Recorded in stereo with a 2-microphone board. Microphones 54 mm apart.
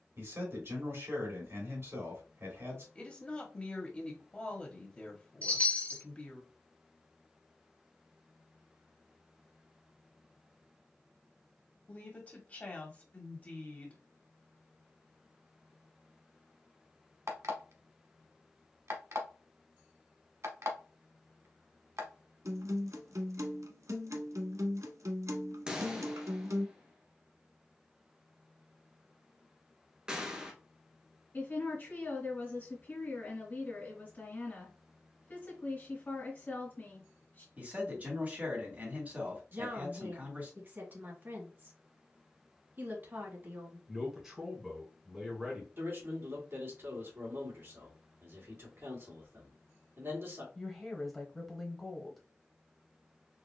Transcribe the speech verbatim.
He said that General Sheridan and himself had had... It is not mere inequality, therefore. There can be a... Leave it to chance, indeed. If in our trio there was a superior and a leader, it was Diana. Physically, she far excelled me. He said that General Sheridan and himself had John had some conversation. Except to my friends. He looked hard at the old... No patrol boat lay ready. Sir Richmond looked at his toes for a moment or so, as if he took counsel with them, and then decided... Your hair is like rippling gold.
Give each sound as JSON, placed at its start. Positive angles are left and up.
{"t": 0.2, "sound": "a man speaking", "side_deg": -55, "distance_m": 2.5}
{"t": 3.0, "sound": "a woman speaking", "side_deg": 20, "distance_m": 1.1}
{"t": 5.4, "sound": "a chime", "side_deg": 25, "distance_m": 0.9}
{"t": 11.9, "sound": "a woman speaking", "side_deg": 25, "distance_m": 1.2}
{"t": 17.3, "sound": "an alarm clock", "side_deg": -60, "distance_m": 1.0}
{"t": 22.4, "sound": "a guitar", "side_deg": -75, "distance_m": 0.7}
{"t": 25.7, "sound": "a pop", "side_deg": -15, "distance_m": 1.1}
{"t": 31.3, "sound": "a woman speaking", "side_deg": 35, "distance_m": 2.0}
{"t": 37.6, "sound": "a man speaking", "side_deg": -30, "distance_m": 2.0}
{"t": 39.5, "sound": "a woman speaking", "side_deg": -40, "distance_m": 2.0}
{"t": 43.9, "sound": "a man speaking", "side_deg": -10, "distance_m": 2.0}
{"t": 45.8, "sound": "a man speaking", "side_deg": -50, "distance_m": 2.5}
{"t": 50.5, "sound": "a woman speaking", "side_deg": 0, "distance_m": 1.0}